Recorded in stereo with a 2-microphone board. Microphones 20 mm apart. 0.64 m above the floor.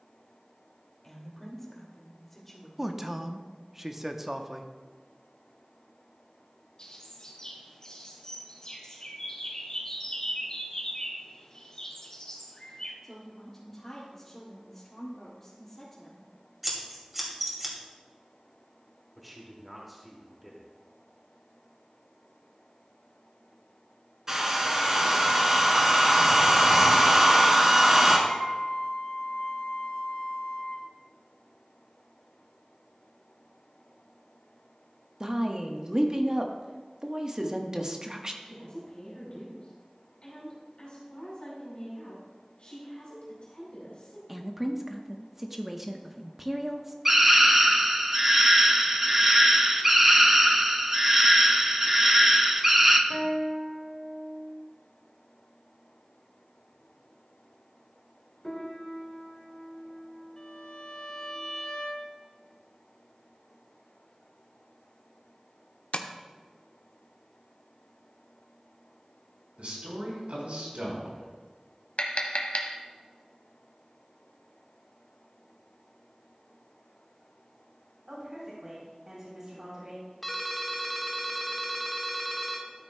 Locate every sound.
1.0 s a woman speaking: 10° left (ahead or behind), 2 m
2.8 s a man speaking: 10° right (ahead or behind), 0.7 m
6.8 s a bird: 40° left (ahead or behind), 2.5 m
13.0 s a woman speaking: 25° left (ahead or behind), 1.8 m
16.6 s scissors: 5° right (ahead or behind), 2.5 m
19.1 s a man speaking: centre (ahead or behind), 2.0 m
24.3 s a hair dryer: 25° right (ahead or behind), 1.4 m
28.3 s a flute: 55° left (ahead or behind), 1.1 m
35.2 s a woman speaking: 30° right (ahead or behind), 1.0 m
38.4 s a woman speaking: 55° left (ahead or behind), 4.5 m
44.3 s a woman speaking: 10° right (ahead or behind), 0.8 m
47.0 s a scream: 15° right (ahead or behind), 1.2 m
53.1 s a guitar: 65° right (ahead or behind), 1.7 m
58.4 s a piano: 30° left (ahead or behind), 2.5 m
60.4 s a violin: 45° left (ahead or behind), 1.7 m
65.9 s tapping: 80° left, 0.6 m
69.6 s a man speaking: 80° right, 4 m
72.0 s tapping: 65° left (ahead or behind), 0.8 m
78.1 s a woman speaking: 40° right (ahead or behind), 3 m
80.2 s a ringtone: 5° left (ahead or behind), 1.3 m